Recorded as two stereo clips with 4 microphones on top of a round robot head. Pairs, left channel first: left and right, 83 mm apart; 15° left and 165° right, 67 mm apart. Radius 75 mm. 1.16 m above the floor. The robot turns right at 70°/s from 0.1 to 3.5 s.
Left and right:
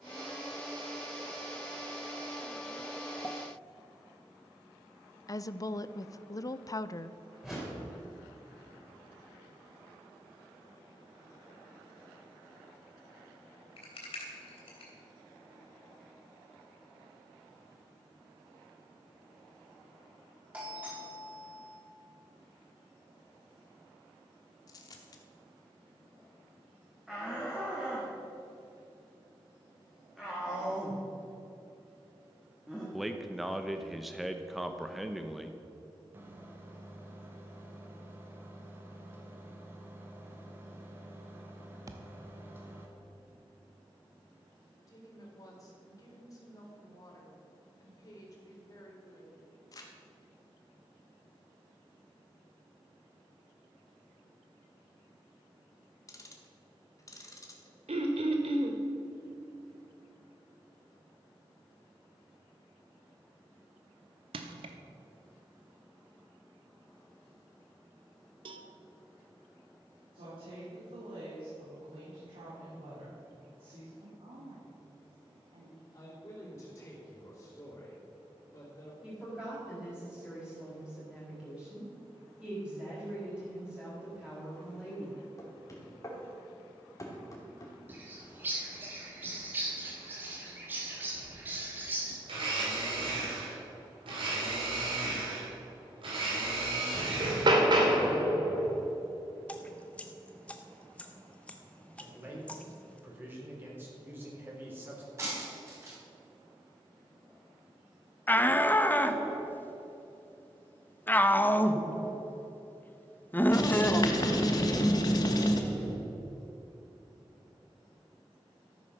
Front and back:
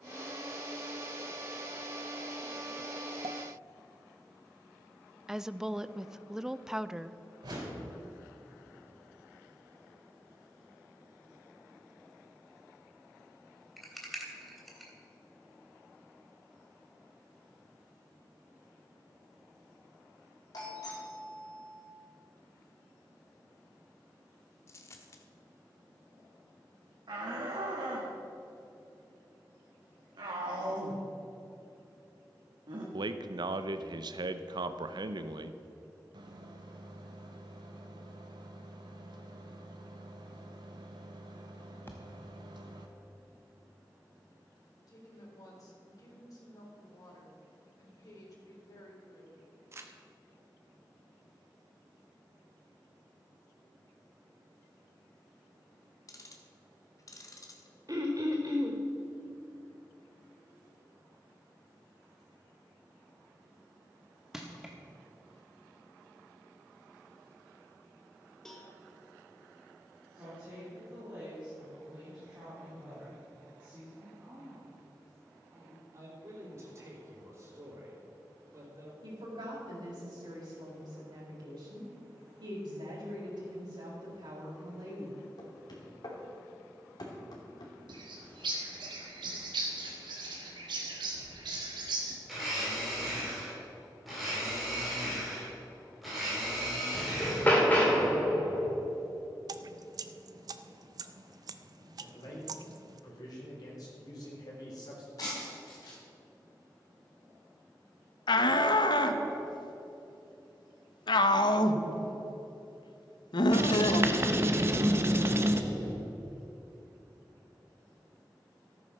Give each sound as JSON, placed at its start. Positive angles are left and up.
{"t": 3.2, "sound": "a pop", "azimuth_deg": 160, "distance_m": 0.7}
{"t": 5.3, "sound": "a woman speaking", "azimuth_deg": 115, "distance_m": 0.5}
{"t": 7.4, "sound": "a whoosh", "azimuth_deg": -175, "distance_m": 4.5}
{"t": 13.8, "sound": "a rattle", "azimuth_deg": 105, "distance_m": 3.5}
{"t": 20.5, "sound": "a doorbell", "azimuth_deg": -20, "distance_m": 4.0}
{"t": 24.7, "sound": "a dropped coin", "azimuth_deg": 55, "distance_m": 1.0}
{"t": 27.1, "sound": "a shout", "azimuth_deg": 180, "distance_m": 1.9}
{"t": 32.9, "sound": "a man speaking", "azimuth_deg": 180, "distance_m": 0.8}
{"t": 36.1, "sound": "a microwave", "azimuth_deg": -155, "distance_m": 1.4}
{"t": 41.9, "sound": "a thud", "azimuth_deg": -55, "distance_m": 0.6}
{"t": 44.9, "sound": "a woman speaking", "azimuth_deg": 45, "distance_m": 4.0}
{"t": 49.7, "sound": "crumpling", "azimuth_deg": 145, "distance_m": 1.2}
{"t": 56.1, "sound": "ticking", "azimuth_deg": 45, "distance_m": 1.8}
{"t": 57.9, "sound": "throat clearing", "azimuth_deg": -105, "distance_m": 1.2}
{"t": 64.3, "sound": "crushing", "azimuth_deg": -80, "distance_m": 1.0}
{"t": 68.5, "sound": "a cowbell", "azimuth_deg": -70, "distance_m": 1.0}
{"t": 70.1, "sound": "a woman speaking", "azimuth_deg": -100, "distance_m": 4.5}
{"t": 74.0, "sound": "a woman speaking", "azimuth_deg": -95, "distance_m": 2.0}
{"t": 75.9, "sound": "a man speaking", "azimuth_deg": 155, "distance_m": 4.0}
{"t": 79.0, "sound": "a woman speaking", "azimuth_deg": -170, "distance_m": 4.5}
{"t": 85.4, "sound": "knocking", "azimuth_deg": 40, "distance_m": 2.5}
{"t": 87.9, "sound": "a bird", "azimuth_deg": -160, "distance_m": 2.0}
{"t": 92.2, "sound": "a blender", "azimuth_deg": -75, "distance_m": 5.0}
{"t": 96.9, "sound": "hammering", "azimuth_deg": -55, "distance_m": 3.0}
{"t": 99.5, "sound": "dripping", "azimuth_deg": 170, "distance_m": 0.5}
{"t": 102.0, "sound": "a man speaking", "azimuth_deg": -25, "distance_m": 4.0}
{"t": 105.2, "sound": "breaking glass", "azimuth_deg": -35, "distance_m": 4.0}
{"t": 108.3, "sound": "a shout", "azimuth_deg": 20, "distance_m": 1.0}
{"t": 113.5, "sound": "writing", "azimuth_deg": 140, "distance_m": 1.0}